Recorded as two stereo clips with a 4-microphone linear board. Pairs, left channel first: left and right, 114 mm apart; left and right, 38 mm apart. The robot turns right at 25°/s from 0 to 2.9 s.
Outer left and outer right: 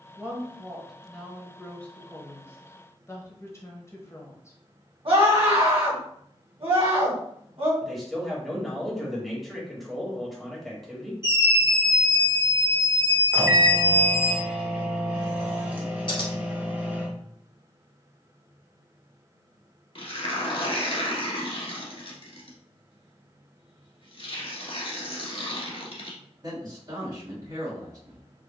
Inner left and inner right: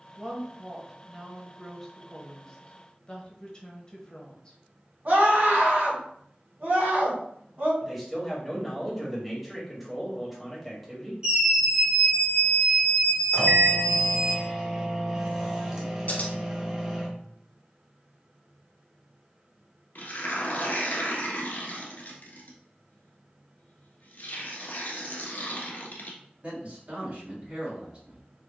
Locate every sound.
0.2 s a woman speaking: 20° right, 1.0 m; by 4.6 s 45° left, 1.0 m
5.0 s a scream: 55° right (ahead or behind), 1.8 m
7.8 s a man speaking: centre (ahead or behind), 1.4 m
11.2 s a scream: 20° right (ahead or behind), 1.6 m
13.3 s a microwave: 15° right (ahead or behind), 0.9 m
16.1 s scissors: 45° left (ahead or behind), 1.0 m
19.9 s tearing paper: 50° left (ahead or behind), 1.1 m
26.4 s a man speaking: 40° right (ahead or behind), 2 m